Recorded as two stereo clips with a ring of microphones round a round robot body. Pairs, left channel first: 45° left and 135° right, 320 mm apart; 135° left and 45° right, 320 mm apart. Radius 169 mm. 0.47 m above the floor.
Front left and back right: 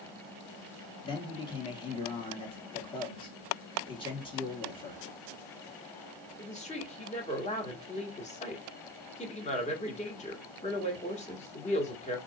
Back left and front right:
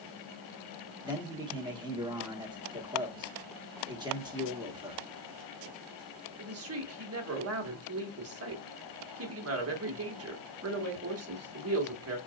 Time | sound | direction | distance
1.0 | a man speaking | 5° left | 1.4 m
6.4 | a woman speaking | 20° right | 1.4 m